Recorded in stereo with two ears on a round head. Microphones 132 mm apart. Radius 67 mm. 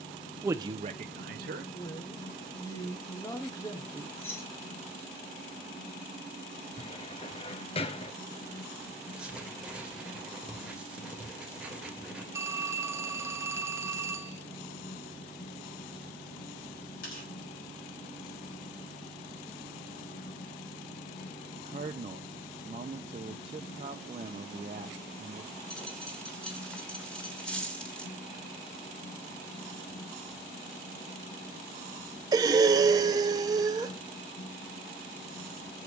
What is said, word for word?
Would you recognize her? Well, mm, not exactly. Cardinal, moment to the tip-top limb of the act.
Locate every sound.
0.4 s a man speaking: 15° right (ahead or behind), 0.6 m; by 1.6 s 65° right (ahead or behind), 1.2 m
1.7 s a man speaking: 25° left (ahead or behind), 1.4 m
4.2 s keys jangling: 15° left (ahead or behind), 2.0 m
6.8 s a cupboard door: 40° left (ahead or behind), 0.8 m
9.1 s writing: 5° right (ahead or behind), 2.5 m
12.3 s a phone ringing: 20° right (ahead or behind), 1.0 m
17.0 s tearing paper: 65° left (ahead or behind), 6 m
21.6 s a man speaking: 40° right (ahead or behind), 0.7 m
25.7 s a dropped coin: 5° left (ahead or behind), 1.6 m
32.3 s breathing: 25° right (ahead or behind), 0.7 m